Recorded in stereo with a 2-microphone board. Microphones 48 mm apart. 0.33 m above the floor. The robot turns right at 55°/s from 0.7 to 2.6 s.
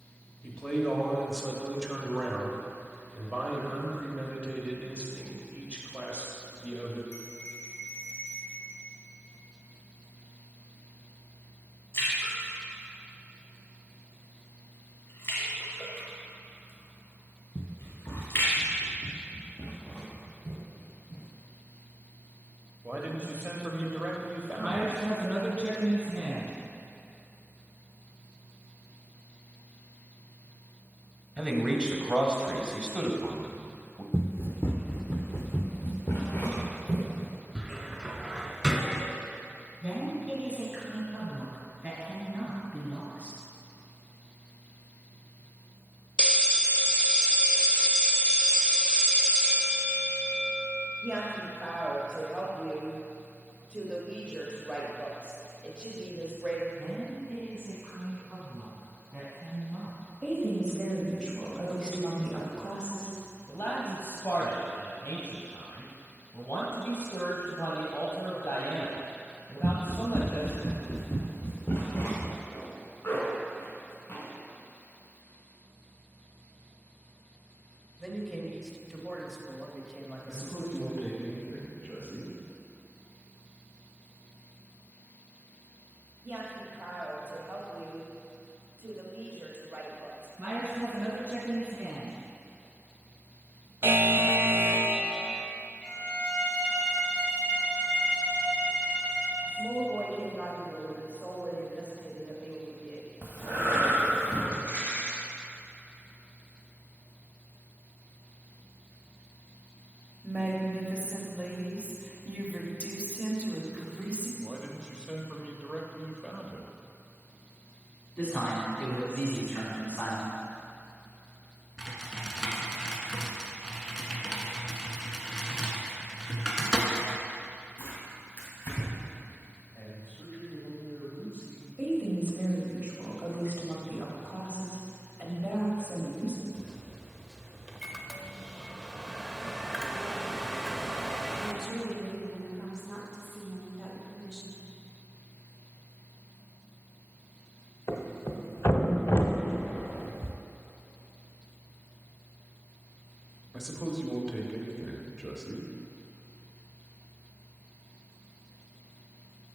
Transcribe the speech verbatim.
He played on and suddenly turned around, and by an unpremeditated instinct, each clasped the other. Why didn't you send for me directly? I have another check in his hand. Having reached the cross trees, he stood upon them. Then it is a kind of look that cannot be lost. He has the power to help you to the leisure to write books. It should be this great. Then it is a kind of look that cannot. Bathing is very usual, at least among the other classes. The lads of Sparta, in ancient time, were wont to be served upon the altar of Diana, without so much as Then you came east to boarding school and became like a school. He has the power to help you to the leisure to write books. Myers has another check in his hand. Small boy came riding over the soul and invested in the field he did. Magnificent ladies, you reduced him to a greasy. Why didn't you send for me directly when you found him? This time, it was easy to turn him silent. And surgery over Lucy. Bathing is very usual, at least among the upper classes, and barracks and uses. I truly believe in I was not to see him without your permission. I suppose you won't take anything, Jesse.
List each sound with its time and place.
0.4 s a man speaking: 140° left, 1.3 m; by 7.0 s 115° right, 1.3 m
7.1 s a bell: 45° left (ahead or behind), 2.5 m
11.9 s a splash: 55° left (ahead or behind), 2.5 m
17.6 s running footsteps: 65° left (ahead or behind), 1.5 m; by 21.3 s 5° right (ahead or behind), 3.5 m
22.8 s a man speaking: 40° right (ahead or behind), 1.0 m
24.6 s a man speaking: 40° right (ahead or behind), 2 m
31.4 s a man speaking: 30° right (ahead or behind), 1.3 m
34.1 s running footsteps: 55° left (ahead or behind), 0.8 m; by 37.3 s 40° left (ahead or behind), 2.5 m
37.5 s a cupboard door: 25° right (ahead or behind), 1.1 m
39.8 s a woman speaking: 35° right (ahead or behind), 2.5 m
46.2 s a bell: 20° left (ahead or behind), 0.5 m
51.0 s a woman speaking: 20° right (ahead or behind), 1.0 m
56.8 s a woman speaking: 40° right (ahead or behind), 2.0 m
60.2 s a woman speaking: 15° right (ahead or behind), 1.6 m
63.5 s a man speaking: 45° left (ahead or behind), 1.2 m
69.6 s running footsteps: 45° right (ahead or behind), 1.2 m; by 72.4 s 40° left (ahead or behind), 3.5 m
72.5 s a zipper: 45° left (ahead or behind), 2 m
78.0 s a man speaking: centre (ahead or behind), 1.2 m
80.3 s a man speaking: 45° right (ahead or behind), 2.5 m
86.2 s a woman speaking: 50° right (ahead or behind), 1.5 m
90.4 s a man speaking: 40° right (ahead or behind), 2.5 m
93.8 s a buzzer: 55° right (ahead or behind), 0.5 m
95.8 s a violin: 10° left (ahead or behind), 1.3 m
99.4 s a woman speaking: 20° right (ahead or behind), 1.4 m
103.2 s breathing: 55° right (ahead or behind), 1.5 m
104.5 s a rattle: 45° right (ahead or behind), 2 m
110.2 s a woman speaking: 35° right (ahead or behind), 1.3 m
114.4 s a man speaking: 15° right (ahead or behind), 0.9 m
118.2 s a man speaking: 25° left (ahead or behind), 2.5 m
121.8 s typing on a keyboard: 10° right (ahead or behind), 1.2 m
127.8 s tearing paper: 40° left (ahead or behind), 3 m
129.8 s a man speaking: 20° left (ahead or behind), 1.4 m
131.8 s a woman speaking: 45° right (ahead or behind), 1.4 m
136.5 s a microwave: centre (ahead or behind), 0.6 m
141.4 s a woman speaking: 10° right (ahead or behind), 1.9 m
147.9 s a thud: 75° left (ahead or behind), 0.6 m
153.5 s a man speaking: centre (ahead or behind), 1.0 m